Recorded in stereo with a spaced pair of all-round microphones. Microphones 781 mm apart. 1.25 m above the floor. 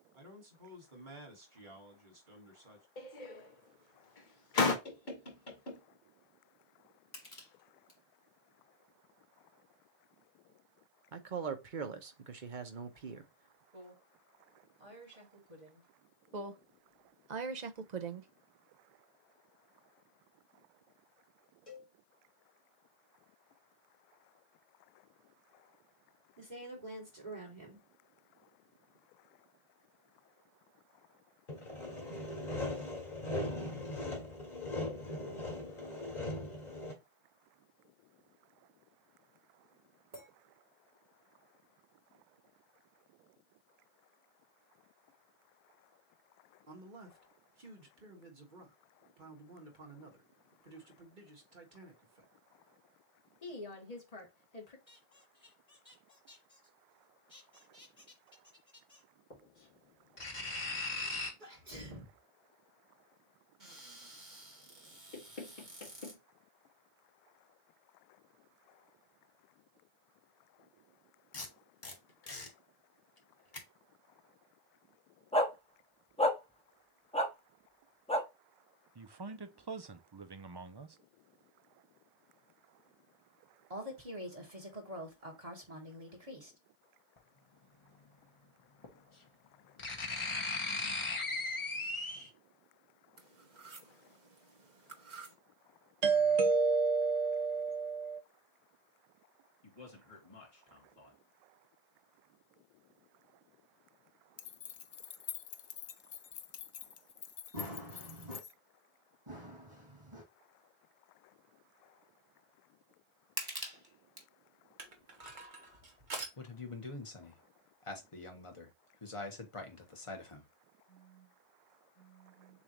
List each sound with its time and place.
0.1 s a man speaking: 80° right, 2.0 m
3.0 s a door slam: 80° left, 1.2 m
4.8 s knocking: 80° left, 3 m
7.1 s crushing: 60° left (ahead or behind), 2 m
11.1 s a man speaking: 80° right, 1.0 m
13.7 s a woman speaking: 50° right (ahead or behind), 2.5 m
16.3 s a woman speaking: 65° right (ahead or behind), 0.8 m
21.7 s a cowbell: 45° left (ahead or behind), 2.5 m
26.4 s a woman speaking: 70° right (ahead or behind), 3 m
31.5 s sawing: 65° left (ahead or behind), 1.7 m
40.1 s a clink: 80° right, 2.5 m
46.7 s a man speaking: 85° right, 1.6 m
53.4 s a woman speaking: 55° left (ahead or behind), 1.7 m
54.9 s a squeak: 25° left (ahead or behind), 1.9 m
59.3 s writing: 70° left (ahead or behind), 2.5 m
61.4 s a sneeze: 85° right, 3 m
63.6 s a cupboard door: 75° right (ahead or behind), 2 m
65.1 s knocking: 80° left, 1.7 m
71.3 s tape being pulled: 80° left, 1.8 m
75.3 s a dog barking: 10° left (ahead or behind), 0.7 m
79.0 s a man speaking: 35° right (ahead or behind), 0.6 m
83.7 s a woman speaking: 50° right (ahead or behind), 1.6 m
87.2 s writing: 40° left (ahead or behind), 1.0 m
93.2 s cutlery clinking: 65° right (ahead or behind), 1.0 m
96.0 s a doorbell: 55° right (ahead or behind), 0.7 m
99.6 s a man speaking: 45° left (ahead or behind), 2.5 m
104.4 s keys jangling: 60° left (ahead or behind), 0.5 m
107.5 s running footsteps: 55° right (ahead or behind), 2.5 m
109.3 s running footsteps: 40° right (ahead or behind), 2.5 m
113.4 s crushing: 30° right (ahead or behind), 1.2 m
114.8 s crushing: 75° right (ahead or behind), 1.2 m
116.4 s a man speaking: 40° left (ahead or behind), 1.2 m
120.9 s a phone buzzing: 65° right (ahead or behind), 3 m